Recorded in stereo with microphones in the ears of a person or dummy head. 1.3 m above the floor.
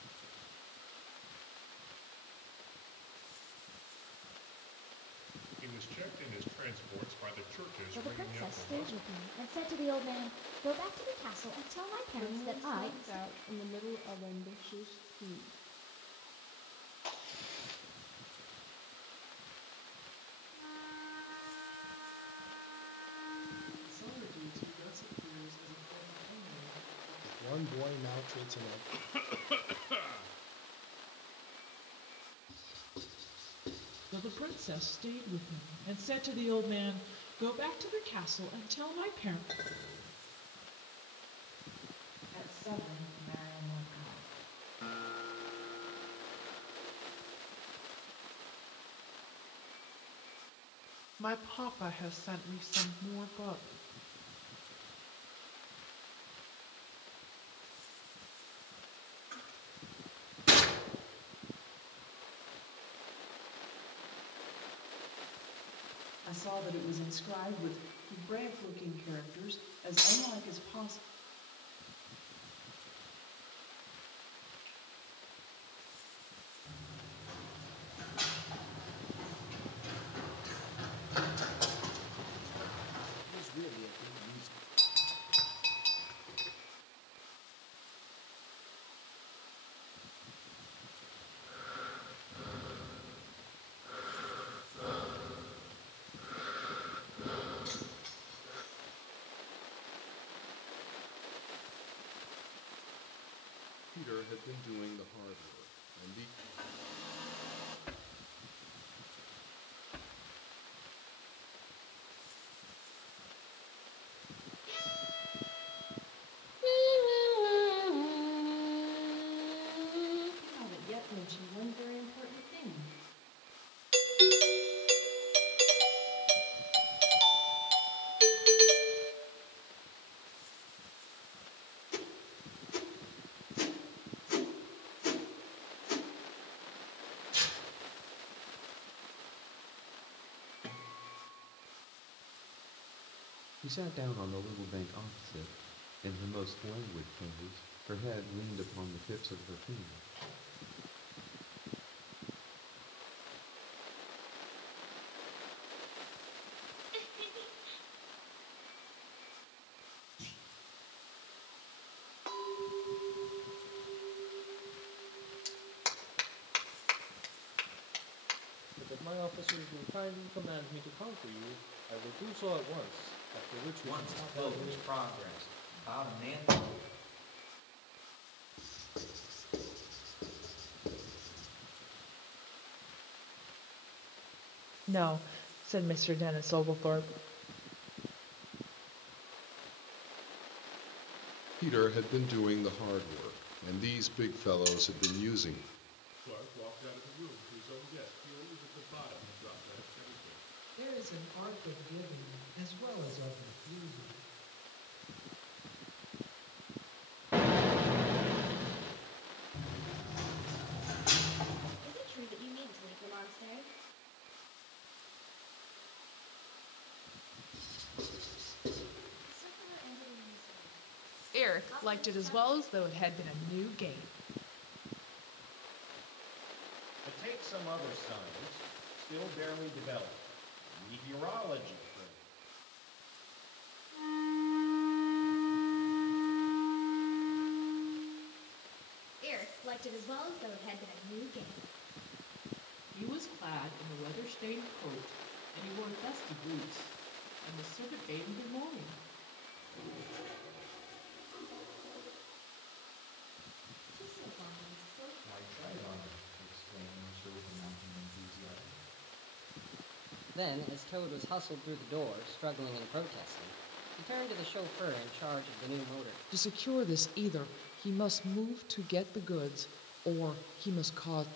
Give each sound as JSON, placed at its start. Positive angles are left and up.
{"t": 5.6, "sound": "a man speaking", "side_deg": -45, "distance_m": 1.9}
{"t": 8.0, "sound": "a woman speaking", "side_deg": -10, "distance_m": 0.7}
{"t": 12.2, "sound": "a woman speaking", "side_deg": 10, "distance_m": 0.8}
{"t": 17.0, "sound": "a crack", "side_deg": 45, "distance_m": 3.0}
{"t": 20.5, "sound": "a flute", "side_deg": -15, "distance_m": 1.0}
{"t": 23.8, "sound": "a woman speaking", "side_deg": -60, "distance_m": 3.0}
{"t": 27.2, "sound": "a man speaking", "side_deg": 70, "distance_m": 0.7}
{"t": 28.9, "sound": "a cough", "side_deg": 10, "distance_m": 0.7}
{"t": 32.5, "sound": "writing", "side_deg": 65, "distance_m": 1.6}
{"t": 34.1, "sound": "a woman speaking", "side_deg": -35, "distance_m": 0.9}
{"t": 39.5, "sound": "a clink", "side_deg": 35, "distance_m": 2.5}
{"t": 42.3, "sound": "a woman speaking", "side_deg": 35, "distance_m": 4.5}
{"t": 44.8, "sound": "a guitar", "side_deg": 40, "distance_m": 1.5}
{"t": 51.2, "sound": "a woman speaking", "side_deg": 15, "distance_m": 1.1}
{"t": 52.7, "sound": "tearing paper", "side_deg": -80, "distance_m": 0.7}
{"t": 59.3, "sound": "crushing", "side_deg": -50, "distance_m": 3.0}
{"t": 66.3, "sound": "a woman speaking", "side_deg": 40, "distance_m": 2.5}
{"t": 70.0, "sound": "breaking glass", "side_deg": -20, "distance_m": 4.0}
{"t": 74.7, "sound": "a finger snap", "side_deg": -25, "distance_m": 4.0}
{"t": 76.7, "sound": "running footsteps", "side_deg": 15, "distance_m": 8.0}
{"t": 83.3, "sound": "a man speaking", "side_deg": 80, "distance_m": 0.8}
{"t": 84.8, "sound": "a bell", "side_deg": 15, "distance_m": 0.8}
{"t": 91.2, "sound": "breathing", "side_deg": -5, "distance_m": 0.8}
{"t": 97.6, "sound": "keys jangling", "side_deg": 5, "distance_m": 3.0}
{"t": 104.0, "sound": "a man speaking", "side_deg": 70, "distance_m": 0.8}
{"t": 106.4, "sound": "a hair dryer", "side_deg": 15, "distance_m": 2.0}
{"t": 107.9, "sound": "a drawer", "side_deg": 0, "distance_m": 1.7}
{"t": 114.7, "sound": "a violin", "side_deg": 25, "distance_m": 1.1}
{"t": 116.6, "sound": "singing", "side_deg": 20, "distance_m": 1.0}
{"t": 120.4, "sound": "a woman speaking", "side_deg": 20, "distance_m": 4.5}
{"t": 123.9, "sound": "a doorbell", "side_deg": -30, "distance_m": 1.0}
{"t": 131.9, "sound": "a whoosh", "side_deg": 55, "distance_m": 2.5}
{"t": 137.3, "sound": "tearing paper", "side_deg": -20, "distance_m": 3.5}
{"t": 140.6, "sound": "a guitar", "side_deg": -5, "distance_m": 3.5}
{"t": 143.6, "sound": "a man speaking", "side_deg": -20, "distance_m": 0.7}
{"t": 150.2, "sound": "a microwave", "side_deg": -5, "distance_m": 5.5}
{"t": 156.9, "sound": "a giggle", "side_deg": -55, "distance_m": 1.1}
{"t": 160.2, "sound": "a clunk", "side_deg": -25, "distance_m": 2.0}
{"t": 162.3, "sound": "a clink", "side_deg": -50, "distance_m": 1.2}
{"t": 165.4, "sound": "a clap", "side_deg": 35, "distance_m": 1.6}
{"t": 168.8, "sound": "a man speaking", "side_deg": -25, "distance_m": 0.6}
{"t": 173.8, "sound": "a man speaking", "side_deg": -5, "distance_m": 5.0}
{"t": 176.5, "sound": "a door slam", "side_deg": -60, "distance_m": 0.9}
{"t": 178.6, "sound": "writing", "side_deg": 55, "distance_m": 1.4}
{"t": 184.9, "sound": "a woman speaking", "side_deg": -15, "distance_m": 0.5}
{"t": 191.6, "sound": "a man speaking", "side_deg": 65, "distance_m": 0.6}
{"t": 194.7, "sound": "a buzzer", "side_deg": -55, "distance_m": 4.5}
{"t": 196.2, "sound": "a man speaking", "side_deg": -85, "distance_m": 3.5}
{"t": 200.8, "sound": "a man speaking", "side_deg": -80, "distance_m": 3.0}
{"t": 207.3, "sound": "an explosion", "side_deg": -10, "distance_m": 1.1}
{"t": 209.5, "sound": "running footsteps", "side_deg": 40, "distance_m": 3.0}
{"t": 211.8, "sound": "a woman speaking", "side_deg": -25, "distance_m": 1.4}
{"t": 217.5, "sound": "writing", "side_deg": -50, "distance_m": 3.5}
{"t": 219.3, "sound": "a woman speaking", "side_deg": -70, "distance_m": 2.0}
{"t": 221.3, "sound": "a woman speaking", "side_deg": 80, "distance_m": 0.7}
{"t": 227.1, "sound": "a man speaking", "side_deg": -10, "distance_m": 3.0}
{"t": 233.9, "sound": "a flute", "side_deg": 45, "distance_m": 3.0}
{"t": 239.2, "sound": "a woman speaking", "side_deg": 40, "distance_m": 1.9}
{"t": 242.9, "sound": "a woman speaking", "side_deg": 45, "distance_m": 2.5}
{"t": 249.6, "sound": "a toilet flushing", "side_deg": 20, "distance_m": 8.0}
{"t": 253.9, "sound": "a woman speaking", "side_deg": -35, "distance_m": 7.0}
{"t": 255.2, "sound": "a man speaking", "side_deg": -10, "distance_m": 5.5}
{"t": 260.4, "sound": "a man speaking", "side_deg": -25, "distance_m": 0.5}
{"t": 266.3, "sound": "a woman speaking", "side_deg": 25, "distance_m": 0.6}